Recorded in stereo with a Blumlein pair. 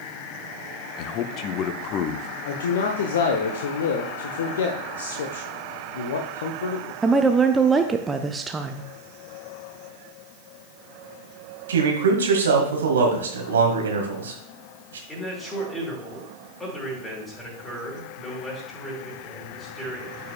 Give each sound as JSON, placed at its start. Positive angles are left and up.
{"t": 1.0, "sound": "a man speaking", "azimuth_deg": 35, "distance_m": 0.7}
{"t": 2.5, "sound": "a man speaking", "azimuth_deg": 60, "distance_m": 0.8}
{"t": 7.0, "sound": "a woman speaking", "azimuth_deg": -15, "distance_m": 0.5}
{"t": 11.7, "sound": "a man speaking", "azimuth_deg": -65, "distance_m": 1.9}
{"t": 15.1, "sound": "a man speaking", "azimuth_deg": 10, "distance_m": 4.5}